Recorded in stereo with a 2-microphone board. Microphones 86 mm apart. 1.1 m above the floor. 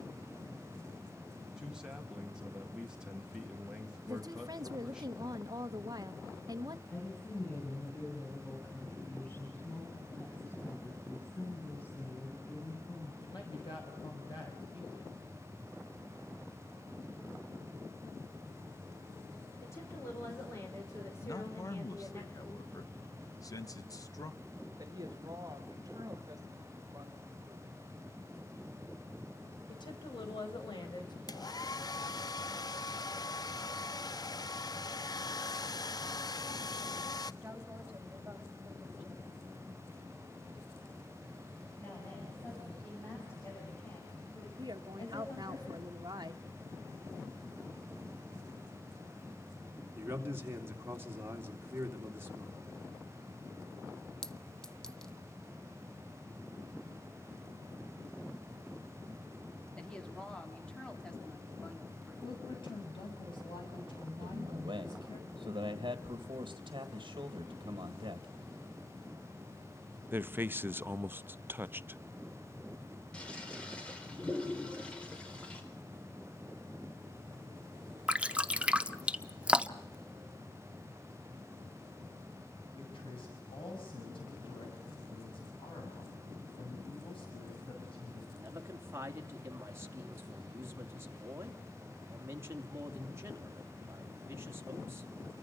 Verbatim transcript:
Two saplings of at least ten feet in length were cut. The two friends were looking on all the while, and what? Like you got the wrong guy. It took a little as it landed, so that Cyril and Andrea never. However, since it struck that he is wrong, eternal testimony. It took a little as it landed. We are going out now for a little ride. He rubbed his hands across his eyes and cleared them of the smoke. That he is wrong. Eternal testimony. When? So that I had perforce to tap his shoulder to come on deck. Their faces almost touched. Never confided to him my schemes for amusement as a boy, or mentioned more than generally my ambitious hopes.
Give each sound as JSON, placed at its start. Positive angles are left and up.
{"t": 1.6, "sound": "a man speaking", "side_deg": -10, "distance_m": 1.7}
{"t": 4.1, "sound": "a woman speaking", "side_deg": -45, "distance_m": 1.1}
{"t": 6.9, "sound": "a woman speaking", "side_deg": 25, "distance_m": 7.0}
{"t": 13.2, "sound": "a man speaking", "side_deg": 65, "distance_m": 5.0}
{"t": 19.6, "sound": "a woman speaking", "side_deg": 35, "distance_m": 4.5}
{"t": 21.2, "sound": "a man speaking", "side_deg": 45, "distance_m": 1.3}
{"t": 24.8, "sound": "a woman speaking", "side_deg": -45, "distance_m": 2.0}
{"t": 29.7, "sound": "a woman speaking", "side_deg": 60, "distance_m": 4.5}
{"t": 31.3, "sound": "a hair dryer", "side_deg": 50, "distance_m": 0.6}
{"t": 37.4, "sound": "a woman speaking", "side_deg": -15, "distance_m": 6.0}
{"t": 41.8, "sound": "a woman speaking", "side_deg": 25, "distance_m": 9.0}
{"t": 44.6, "sound": "a woman speaking", "side_deg": -50, "distance_m": 1.7}
{"t": 50.0, "sound": "a man speaking", "side_deg": -30, "distance_m": 3.0}
{"t": 54.2, "sound": "a clink", "side_deg": 10, "distance_m": 0.7}
{"t": 59.8, "sound": "a woman speaking", "side_deg": 10, "distance_m": 3.0}
{"t": 62.2, "sound": "a woman speaking", "side_deg": 70, "distance_m": 8.5}
{"t": 64.2, "sound": "a man speaking", "side_deg": -60, "distance_m": 1.6}
{"t": 70.1, "sound": "a man speaking", "side_deg": -25, "distance_m": 0.6}
{"t": 73.1, "sound": "a toilet flushing", "side_deg": 15, "distance_m": 4.5}
{"t": 78.1, "sound": "dripping", "side_deg": -15, "distance_m": 0.8}
{"t": 82.8, "sound": "a man speaking", "side_deg": 85, "distance_m": 6.5}
{"t": 88.3, "sound": "a man speaking", "side_deg": -30, "distance_m": 2.5}